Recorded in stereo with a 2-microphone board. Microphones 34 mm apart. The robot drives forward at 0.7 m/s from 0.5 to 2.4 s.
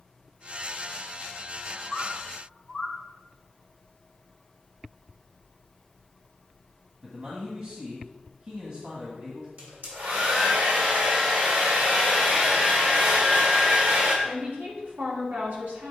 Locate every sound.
1.9 s a bird: centre (ahead or behind), 1.8 m
7.0 s a man speaking: 40° right (ahead or behind), 1.3 m
9.6 s a hair dryer: 65° right (ahead or behind), 1.9 m
14.2 s a woman speaking: 75° right (ahead or behind), 2.5 m